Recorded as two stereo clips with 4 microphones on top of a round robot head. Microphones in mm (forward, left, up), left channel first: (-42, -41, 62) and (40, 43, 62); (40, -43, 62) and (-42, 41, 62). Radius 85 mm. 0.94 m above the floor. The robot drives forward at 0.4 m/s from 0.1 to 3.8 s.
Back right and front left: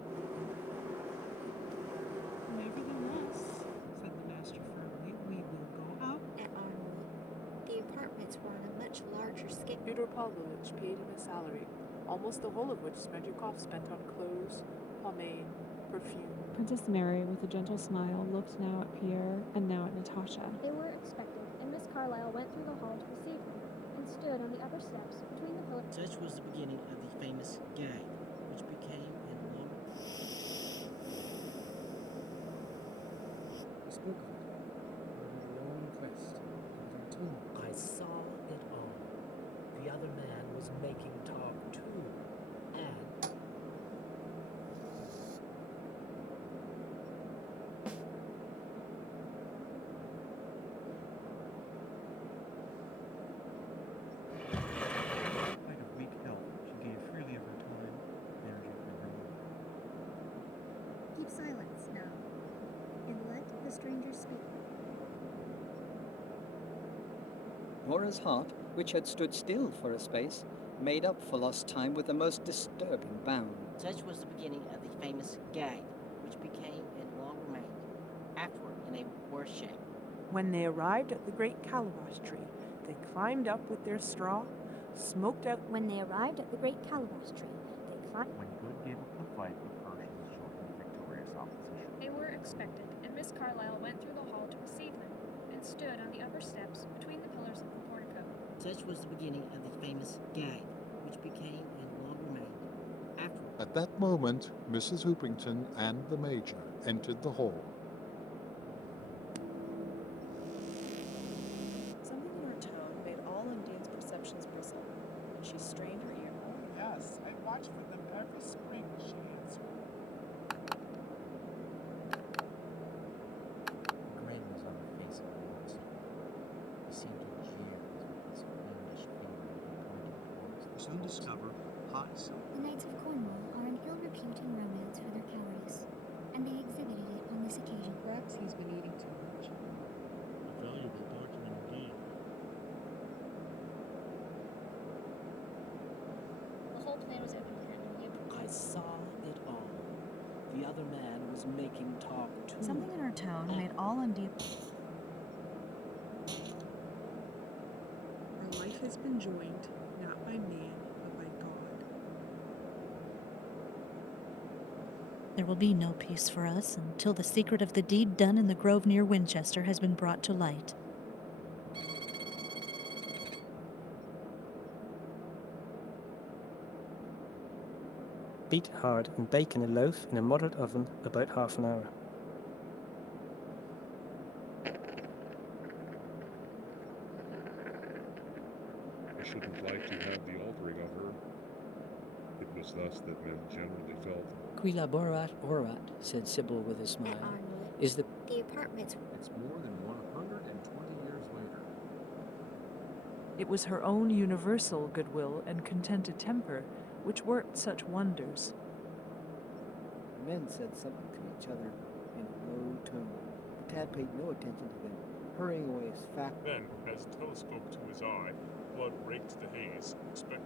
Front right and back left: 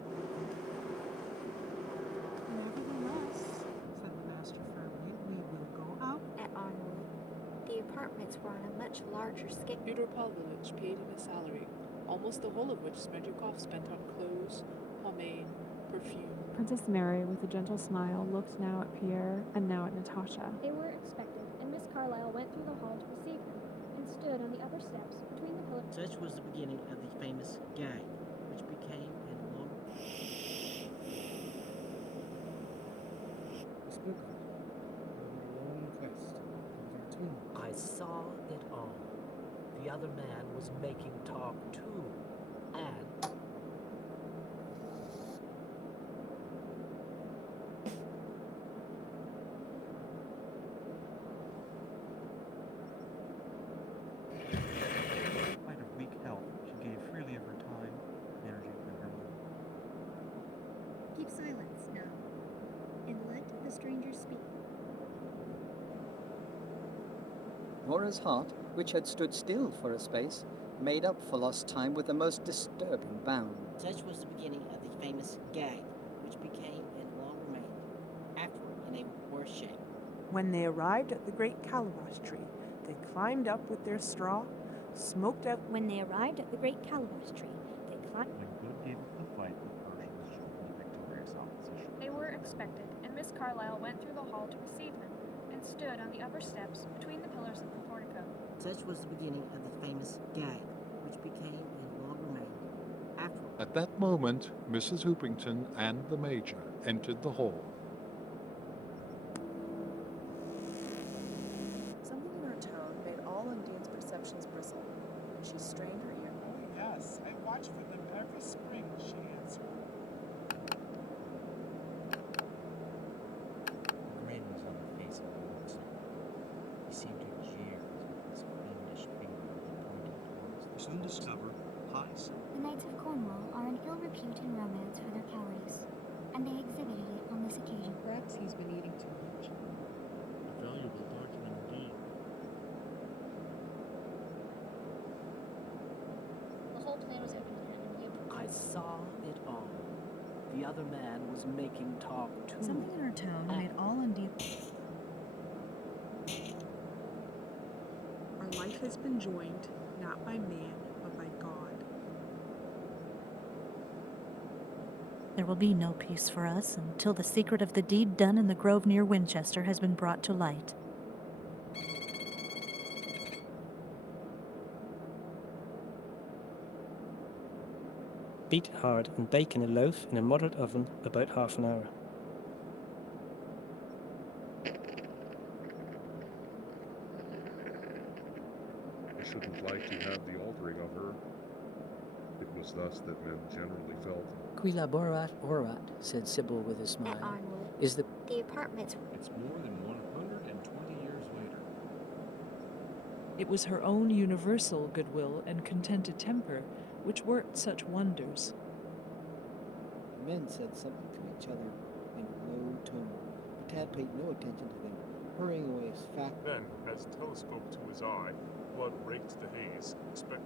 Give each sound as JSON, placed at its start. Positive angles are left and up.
{"t": 2.5, "sound": "a woman speaking", "azimuth_deg": -165}
{"t": 6.4, "sound": "a woman speaking", "azimuth_deg": 30}
{"t": 9.9, "sound": "a woman speaking", "azimuth_deg": 155}
{"t": 16.5, "sound": "a woman speaking", "azimuth_deg": -115}
{"t": 20.6, "sound": "a woman speaking", "azimuth_deg": 175}
{"t": 25.9, "sound": "a man speaking", "azimuth_deg": 35}
{"t": 29.9, "sound": "breathing", "azimuth_deg": 165}
{"t": 33.8, "sound": "a man speaking", "azimuth_deg": 95}
{"t": 37.5, "sound": "a man speaking", "azimuth_deg": -130}
{"t": 43.2, "sound": "a thud", "azimuth_deg": 50}
{"t": 47.9, "sound": "a snare drum", "azimuth_deg": 125}
{"t": 54.3, "sound": "a sliding door", "azimuth_deg": -55}
{"t": 55.7, "sound": "a man speaking", "azimuth_deg": -135}
{"t": 61.1, "sound": "a woman speaking", "azimuth_deg": 155}
{"t": 67.8, "sound": "a man speaking", "azimuth_deg": -170}
{"t": 73.8, "sound": "a man speaking", "azimuth_deg": 125}
{"t": 80.3, "sound": "a woman speaking", "azimuth_deg": -10}
{"t": 85.7, "sound": "a woman speaking", "azimuth_deg": 100}
{"t": 88.3, "sound": "a man speaking", "azimuth_deg": 150}
{"t": 92.0, "sound": "a woman speaking", "azimuth_deg": -125}
{"t": 98.6, "sound": "a man speaking", "azimuth_deg": -155}
{"t": 103.6, "sound": "a man speaking", "azimuth_deg": -155}
{"t": 109.3, "sound": "a microwave", "azimuth_deg": 25}
{"t": 112.0, "sound": "a woman speaking", "azimuth_deg": -165}
{"t": 116.4, "sound": "a woman speaking", "azimuth_deg": -85}
{"t": 120.5, "sound": "an alarm clock", "azimuth_deg": -40}
{"t": 124.1, "sound": "a man speaking", "azimuth_deg": 170}
{"t": 130.8, "sound": "a man speaking", "azimuth_deg": 95}
{"t": 132.5, "sound": "a woman speaking", "azimuth_deg": 55}
{"t": 138.1, "sound": "a woman speaking", "azimuth_deg": 0}
{"t": 140.5, "sound": "a man speaking", "azimuth_deg": 5}
{"t": 146.7, "sound": "a woman speaking", "azimuth_deg": -175}
{"t": 148.3, "sound": "a man speaking", "azimuth_deg": -125}
{"t": 152.6, "sound": "a woman speaking", "azimuth_deg": -45}
{"t": 154.4, "sound": "a rattle", "azimuth_deg": -10}
{"t": 158.4, "sound": "a woman speaking", "azimuth_deg": 40}
{"t": 165.4, "sound": "a woman speaking", "azimuth_deg": -150}
{"t": 171.7, "sound": "a violin", "azimuth_deg": -5}
{"t": 178.5, "sound": "a man speaking", "azimuth_deg": -80}
{"t": 184.6, "sound": "a dropped coin", "azimuth_deg": 120}
{"t": 189.2, "sound": "a man speaking", "azimuth_deg": 15}
{"t": 194.6, "sound": "a man speaking", "azimuth_deg": -100}
{"t": 197.1, "sound": "a woman speaking", "azimuth_deg": -140}
{"t": 199.1, "sound": "a man speaking", "azimuth_deg": 105}
{"t": 203.4, "sound": "a woman speaking", "azimuth_deg": -60}
{"t": 210.1, "sound": "a man speaking", "azimuth_deg": 155}
{"t": 216.4, "sound": "a man speaking", "azimuth_deg": -105}